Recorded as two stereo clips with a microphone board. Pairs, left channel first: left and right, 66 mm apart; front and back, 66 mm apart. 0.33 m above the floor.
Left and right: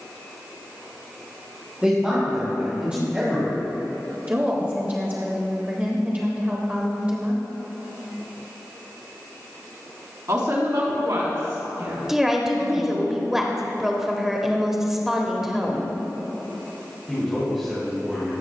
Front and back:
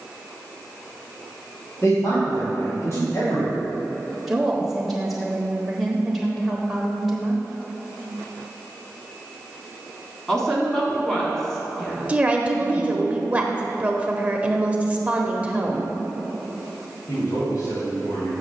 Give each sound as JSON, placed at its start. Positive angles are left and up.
{"t": 1.8, "sound": "a man speaking", "azimuth_deg": -25, "distance_m": 2.5}
{"t": 4.3, "sound": "a woman speaking", "azimuth_deg": -95, "distance_m": 1.1}
{"t": 10.3, "sound": "a woman speaking", "azimuth_deg": -80, "distance_m": 3.0}
{"t": 12.1, "sound": "a woman speaking", "azimuth_deg": -165, "distance_m": 0.9}
{"t": 17.1, "sound": "a man speaking", "azimuth_deg": 0, "distance_m": 3.0}